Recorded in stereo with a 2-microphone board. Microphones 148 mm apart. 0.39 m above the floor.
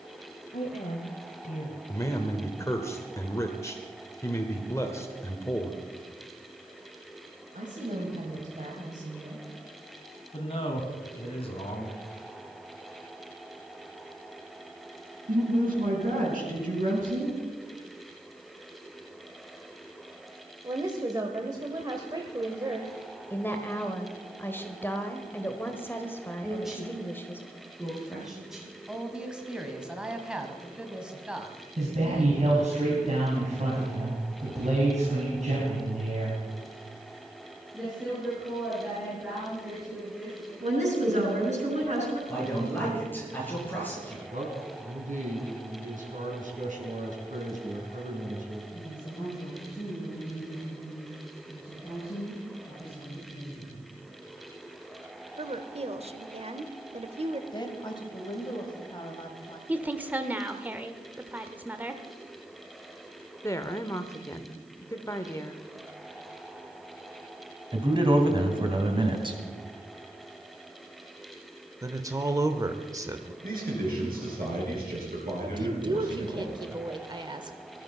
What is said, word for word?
A man may be cursed and rich. He may be blessed and poor. I see no impediment to that, Monsignor. But no, it is wrong. You'd lose my badge, did you, Remsen? When this was over, Mister Woodhouse gratefully observed, "In that hour I should die, and at once satisfy and extinguish his..." Lord Franklin. "Oh, the experience that I have had of the goodness of God." His bat he held straight down in front of him, the blade swinging gently in the air. The silver cord that had bound her to the roof. When this was over, Mister Woodhouse... I don't like it. At your prosecute. But, indeed, in discarding specialized praise where everyone is looking. It is a matter of doing and being. Mister Felton, that is on you. Herbert Field, she began, that if you would... Then I took the window of the parallel... "You think so now, Harry," replied his mother. "There, I am off again. Goodbye, dear." I brooded over them for another minute. "Then it's all over," I said. "These conditions society's justified in enforcing." "Do you can't keep awake?" I asked.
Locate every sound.
0.5 s a woman speaking: 55° left (ahead or behind), 1.3 m
1.9 s a man speaking: 20° left (ahead or behind), 1.2 m
7.5 s a woman speaking: 60° right (ahead or behind), 2.5 m
10.3 s a man speaking: 40° left (ahead or behind), 3 m
15.3 s a woman speaking: 70° right (ahead or behind), 5.5 m
20.6 s a woman speaking: 25° right (ahead or behind), 1.2 m
23.3 s a woman speaking: 15° left (ahead or behind), 1.5 m
26.4 s a woman speaking: centre (ahead or behind), 7.5 m
28.9 s a man speaking: 5° right (ahead or behind), 2 m
31.8 s a man speaking: 55° right (ahead or behind), 3.5 m
37.7 s a woman speaking: 5° right (ahead or behind), 7 m
40.6 s a woman speaking: 50° right (ahead or behind), 5.5 m
42.3 s a man speaking: 15° left (ahead or behind), 7.5 m
44.3 s a man speaking: 60° right (ahead or behind), 3.5 m
48.7 s a woman speaking: 35° left (ahead or behind), 9 m
55.4 s a woman speaking: 45° right (ahead or behind), 1.1 m
57.5 s a woman speaking: 30° left (ahead or behind), 2 m
59.7 s a woman speaking: 10° right (ahead or behind), 1.0 m
63.4 s a woman speaking: 20° left (ahead or behind), 0.8 m
67.7 s a man speaking: 35° right (ahead or behind), 2.5 m
71.8 s a man speaking: 20° right (ahead or behind), 0.9 m
73.4 s a man speaking: 80° right, 6 m
75.4 s a woman speaking: 30° right (ahead or behind), 1.2 m